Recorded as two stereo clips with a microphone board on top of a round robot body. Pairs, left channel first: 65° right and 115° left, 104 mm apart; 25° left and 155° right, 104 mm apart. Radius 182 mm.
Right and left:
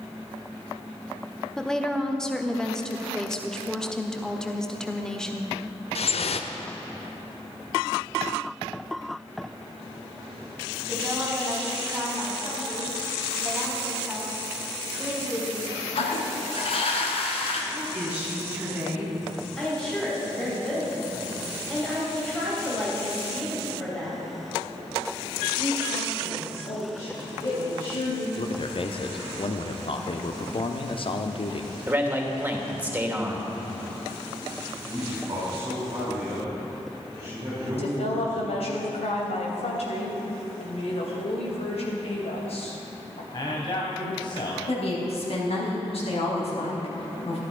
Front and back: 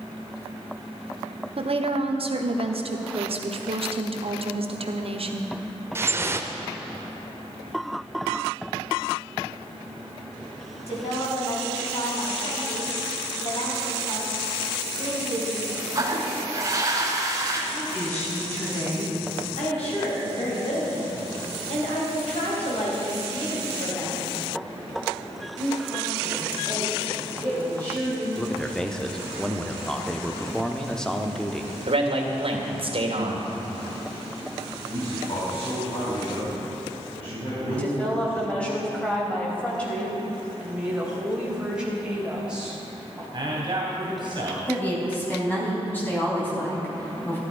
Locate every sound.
1.6 s a woman speaking: 150° right, 1.5 m
6.0 s dripping: 90° right, 0.7 m
10.9 s a woman speaking: 40° left, 5 m
15.9 s a toilet flushing: 100° right, 1.3 m
17.7 s a woman speaking: 35° left, 4.5 m
19.6 s a woman speaking: 15° left, 4 m
25.6 s a woman speaking: 45° right, 4 m
28.4 s a man speaking: 60° right, 1.1 m
31.9 s a man speaking: 175° right, 2.5 m
34.9 s a man speaking: 50° left, 4.5 m
37.8 s a woman speaking: 55° right, 3 m
40.6 s a woman speaking: 75° right, 3.5 m
43.3 s a man speaking: 110° right, 3 m
44.7 s a woman speaking: 50° right, 4.5 m